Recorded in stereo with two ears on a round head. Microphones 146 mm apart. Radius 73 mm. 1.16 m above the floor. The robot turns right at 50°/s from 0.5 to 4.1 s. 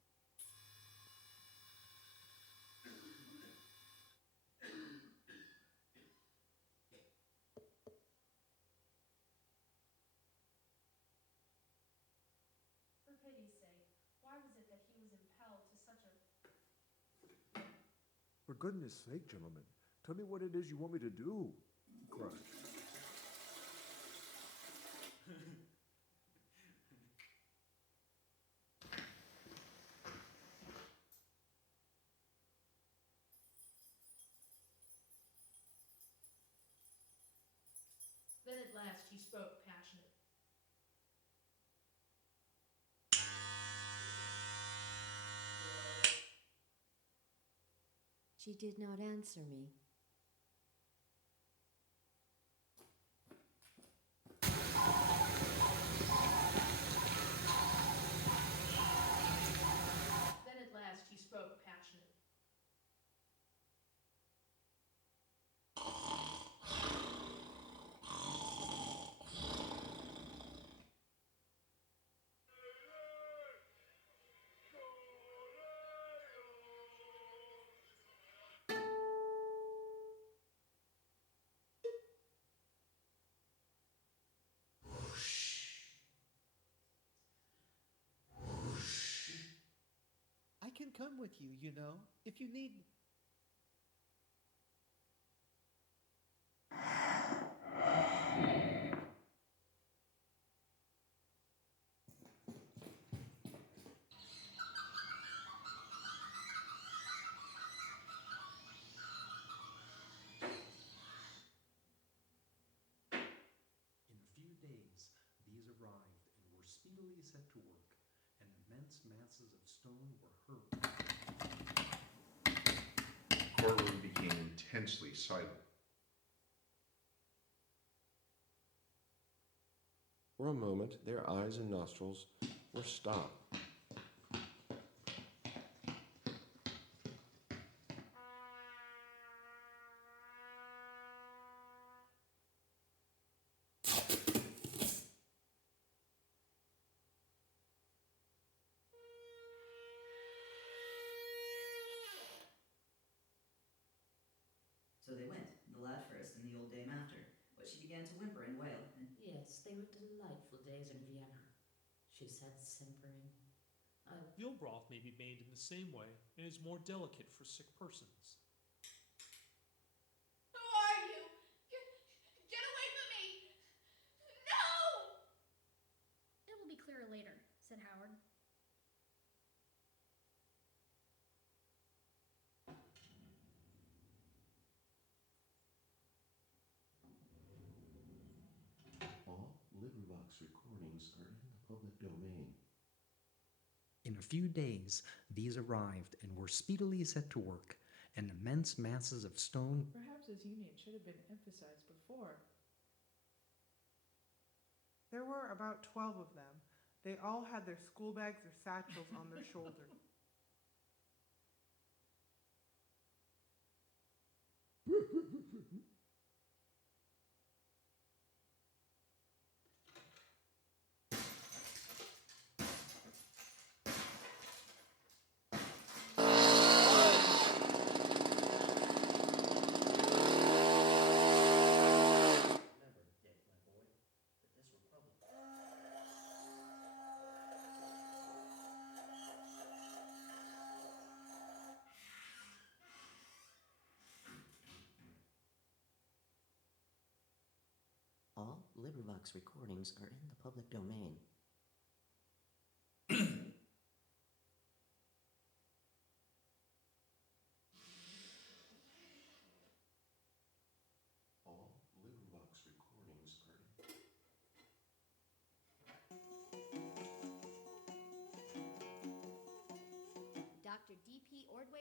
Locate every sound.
0.4 s keys jangling: 40° left (ahead or behind), 5.5 m; by 0.6 s 50° left (ahead or behind), 5.5 m
2.8 s a cough: 80° left, 8.5 m; by 7.0 s 35° left (ahead or behind), 8.5 m
7.6 s tapping: 25° left (ahead or behind), 0.8 m
13.1 s a woman speaking: 15° left (ahead or behind), 8 m
16.4 s a drawer: 25° left (ahead or behind), 2 m
18.5 s a man speaking: 20° left (ahead or behind), 0.5 m
21.9 s a toilet flushing: 75° right (ahead or behind), 2 m
25.2 s laughter: 40° left (ahead or behind), 2.5 m
27.2 s a finger snap: 40° left (ahead or behind), 4.5 m
28.8 s footsteps: 40° left (ahead or behind), 1.8 m
31.1 s a dropped coin: 35° left (ahead or behind), 9 m
33.3 s keys jangling: 10° right (ahead or behind), 3.5 m
38.4 s a woman speaking: 35° left (ahead or behind), 4 m
43.1 s a buzzer: 80° right, 0.8 m
48.4 s a woman speaking: 45° right (ahead or behind), 0.7 m
52.8 s footsteps: 5° right (ahead or behind), 2.5 m; by 55.4 s 35° right (ahead or behind), 1.9 m
54.4 s a bird: 65° right (ahead or behind), 0.8 m
60.4 s a woman speaking: 20° left (ahead or behind), 7.5 m
65.8 s snoring: 25° right (ahead or behind), 1.1 m
72.5 s singing: 35° left (ahead or behind), 1.3 m
78.7 s a guitar: 80° right, 6.5 m
81.8 s a cowbell: 45° right (ahead or behind), 1.5 m
84.8 s a whoosh: 55° left (ahead or behind), 8.5 m
90.6 s a man speaking: 35° right (ahead or behind), 0.6 m
96.7 s breathing: 75° left (ahead or behind), 1.4 m
102.1 s running footsteps: 20° right (ahead or behind), 1.8 m; by 104.0 s 30° right (ahead or behind), 3 m
104.1 s a bird: 40° right (ahead or behind), 2 m
110.4 s hammering: 85° right, 4 m
114.1 s a man speaking: 85° right, 2.5 m
120.7 s typing on a keyboard: 20° left (ahead or behind), 0.8 m
123.5 s a man speaking: 75° right (ahead or behind), 2.5 m
130.4 s a man speaking: 35° right (ahead or behind), 0.6 m
132.4 s running footsteps: 25° right (ahead or behind), 3.5 m; by 138.0 s 55° right (ahead or behind), 2 m
138.1 s a trumpet: 20° left (ahead or behind), 2.5 m
143.8 s tape being pulled: 35° right (ahead or behind), 1.0 m
148.9 s a squeak: 40° right (ahead or behind), 1.2 m
155.0 s a man speaking: 60° left (ahead or behind), 8.5 m
159.2 s a woman speaking: 50° left (ahead or behind), 3 m
164.4 s a man speaking: 35° left (ahead or behind), 1.0 m
168.8 s crushing: 40° left (ahead or behind), 7.5 m
170.5 s a shout: 60° right (ahead or behind), 6.5 m
176.5 s a woman speaking: 65° right (ahead or behind), 1.3 m
182.7 s a drawer: 75° right (ahead or behind), 3.5 m
189.3 s a man speaking: 55° right (ahead or behind), 1.5 m
194.1 s a man speaking: 60° left (ahead or behind), 0.6 m
199.9 s a woman speaking: 35° right (ahead or behind), 1.4 m
205.1 s a woman speaking: 10° left (ahead or behind), 1.1 m
208.9 s a giggle: 10° right (ahead or behind), 1.2 m
214.9 s laughter: 35° right (ahead or behind), 0.6 m
219.7 s a microwave: 65° left (ahead or behind), 3.5 m
221.1 s breaking glass: 45° right (ahead or behind), 4 m
226.2 s a drill: 30° right (ahead or behind), 0.5 m
232.7 s a man speaking: 85° right, 5.5 m
235.2 s a blender: 45° right (ahead or behind), 4.5 m
241.8 s a cupboard door: 45° left (ahead or behind), 7 m
248.4 s a man speaking: 25° left (ahead or behind), 1.1 m
253.1 s throat clearing: 45° left (ahead or behind), 0.9 m
257.7 s a zipper: 70° right (ahead or behind), 7 m
261.4 s a man speaking: 15° right (ahead or behind), 5.5 m
263.8 s dishes clattering: 70° right (ahead or behind), 7 m
266.1 s a guitar: 50° left (ahead or behind), 1.3 m
270.5 s a woman speaking: 50° left (ahead or behind), 0.9 m